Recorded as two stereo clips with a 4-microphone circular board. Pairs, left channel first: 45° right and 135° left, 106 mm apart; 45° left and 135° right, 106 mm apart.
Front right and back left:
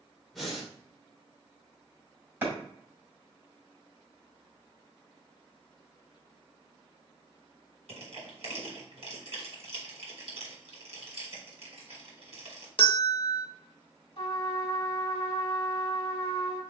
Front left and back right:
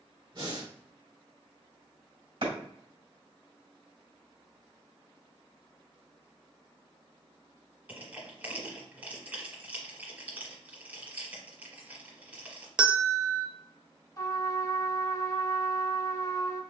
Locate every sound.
0.3 s breathing: 135° right, 1.2 m
2.4 s a clap: 160° right, 2 m
7.9 s crushing: 150° left, 1.7 m
12.8 s a bell: 55° right, 0.6 m
14.2 s a trumpet: 5° right, 0.8 m